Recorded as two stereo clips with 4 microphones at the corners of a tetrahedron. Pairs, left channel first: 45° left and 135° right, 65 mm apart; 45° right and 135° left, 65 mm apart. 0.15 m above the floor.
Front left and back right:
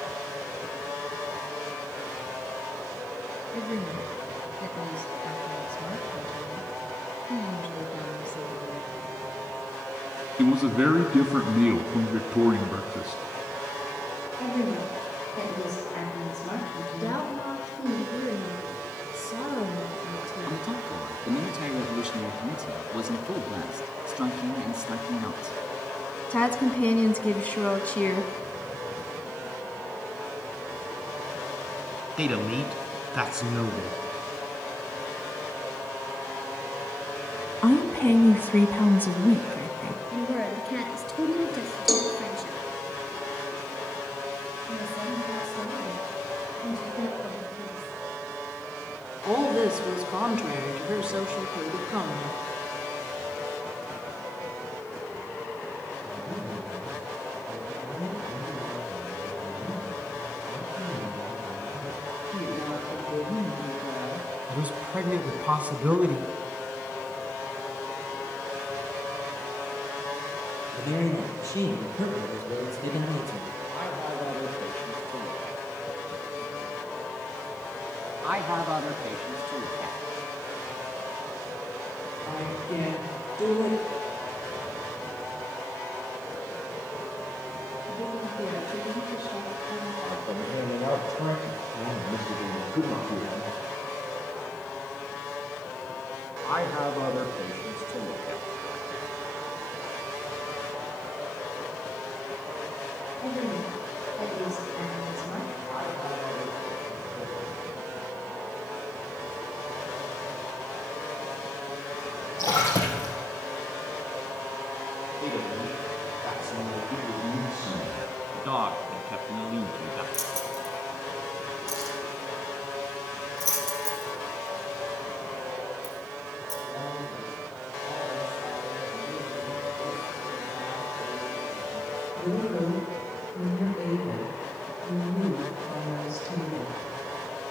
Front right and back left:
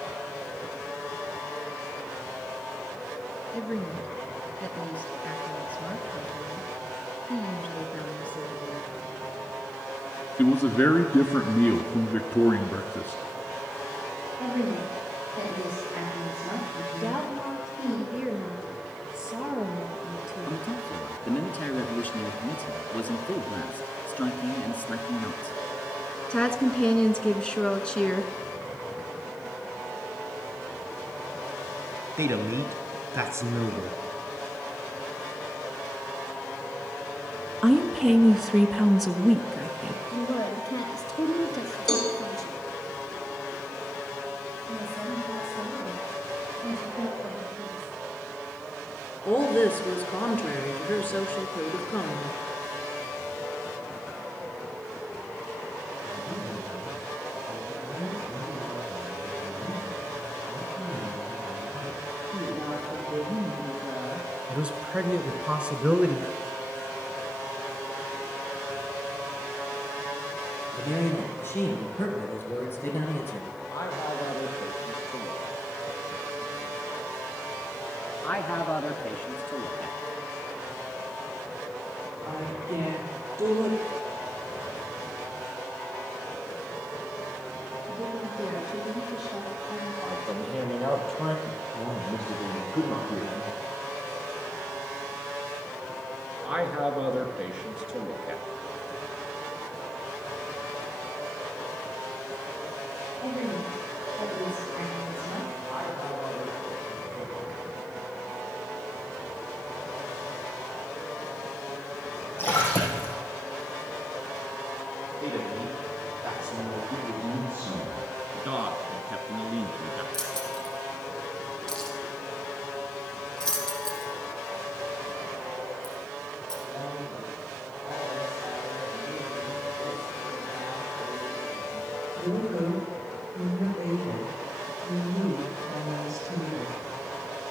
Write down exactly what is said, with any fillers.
Every night, at least after it's my company, he usually found me sitting. It was a very different meal from Victorian breakfast. Every night, at least after it's my company. Doubt not me, fear not, sorrow not me too. Unthoughtful, the military revolutionary committee was in full blast, striking and striking out. Tad's companions gave a shrill cheer. They don't lead? That's noble. I am paying you three pounds a week, I think. And word, the cat is totally destitute of friendship. All this was contrary to her social code of conduct. I was pregnant with possibility. The very next, she interpreted his words did not answer. I have other patients to look at. I have other patients to look at. I can't do it. From handing out time, Mister David could not do that. I have other patients to look at. Every night, at least as much. I have other patients to look at. Wait a minute. That's in the room soon. The dog had kept in the lean-to back. You will go when you're able, and you always tell me.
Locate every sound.
3.5 s a woman speaking: straight ahead, 1.9 m
10.4 s a man speaking: 70° right, 1.2 m
14.4 s a woman speaking: 60° left, 9.5 m
17.0 s a woman speaking: 60° left, 2.5 m
20.5 s a man speaking: 75° right, 1.2 m
26.3 s a woman speaking: 10° left, 1.1 m
32.2 s a man speaking: 150° left, 1.5 m
37.6 s a woman speaking: 50° left, 1.3 m
40.1 s a woman speaking: 45° right, 3 m
41.9 s a cowbell: 45° right, 3 m
44.7 s a woman speaking: 55° left, 8 m
49.2 s a woman speaking: 80° right, 1.7 m
56.0 s a man speaking: 105° left, 5.5 m
62.2 s a woman speaking: 70° left, 3 m
64.5 s a man speaking: 175° right, 1.1 m
70.7 s a man speaking: 5° left, 4.5 m
73.7 s a man speaking: 20° right, 3 m
78.2 s a man speaking: 70° right, 1.3 m
82.2 s a woman speaking: 90° left, 4 m
87.9 s a woman speaking: 50° left, 6 m
90.0 s a man speaking: 40° left, 3.5 m
91.5 s a man speaking: 20° left, 4 m
96.4 s a man speaking: 65° left, 2 m
103.2 s a woman speaking: 75° left, 10 m
105.7 s a man speaking: 60° left, 7.5 m
112.4 s a splash: 10° left, 5 m
115.2 s a man speaking: 65° left, 6.5 m
116.9 s a man speaking: 75° left, 6 m
118.3 s a man speaking: straight behind, 1.4 m
120.1 s keys jangling: 35° left, 3.5 m
126.7 s a man speaking: 90° left, 6 m
132.2 s a woman speaking: 100° left, 7 m